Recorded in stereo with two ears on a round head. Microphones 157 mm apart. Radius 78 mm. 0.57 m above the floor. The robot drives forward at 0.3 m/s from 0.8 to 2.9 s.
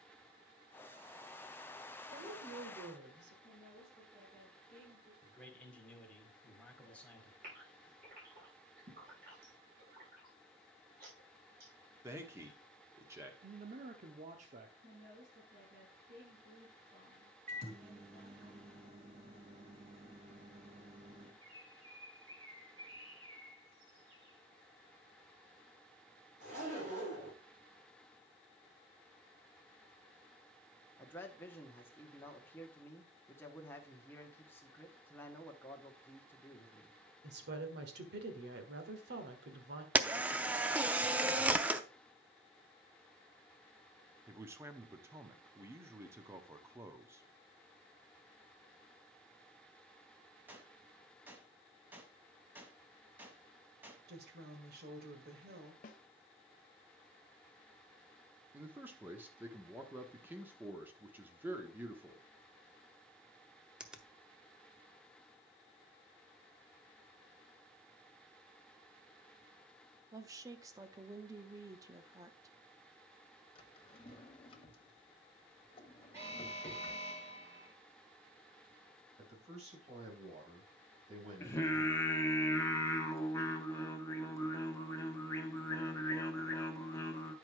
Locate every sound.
2.1 s a woman speaking: 65° right (ahead or behind), 2 m
3.4 s a woman speaking: 55° right (ahead or behind), 5.5 m
5.2 s a man speaking: 10° left (ahead or behind), 1.9 m
7.4 s a gasp: 50° right (ahead or behind), 6.5 m
12.0 s a man speaking: 15° right (ahead or behind), 1.4 m
13.4 s a man speaking: 45° right (ahead or behind), 0.9 m
14.8 s a woman speaking: 50° right (ahead or behind), 5.5 m
17.5 s a microwave: 40° right (ahead or behind), 2 m
21.4 s a bird: 30° right (ahead or behind), 3 m
26.4 s a zipper: 45° right (ahead or behind), 4.5 m
31.0 s a man speaking: 10° left (ahead or behind), 1.1 m
37.2 s a woman speaking: 65° right (ahead or behind), 1.8 m
40.0 s a camera shutter: 10° right (ahead or behind), 0.5 m
44.3 s a man speaking: 15° right (ahead or behind), 0.8 m
50.5 s a gunshot: 10° right (ahead or behind), 1.2 m
54.1 s a woman speaking: 60° right (ahead or behind), 1.9 m
55.8 s a snare drum: 45° left (ahead or behind), 0.6 m
58.5 s a man speaking: 10° right (ahead or behind), 1.1 m
63.8 s a finger snap: 5° right (ahead or behind), 0.7 m
70.1 s a woman speaking: 20° right (ahead or behind), 0.6 m
73.5 s a drawer: 30° left (ahead or behind), 1.0 m
76.1 s an alarm: 15° right (ahead or behind), 6.5 m
79.2 s a man speaking: 35° right (ahead or behind), 3.5 m
81.4 s singing: 15° left (ahead or behind), 1.2 m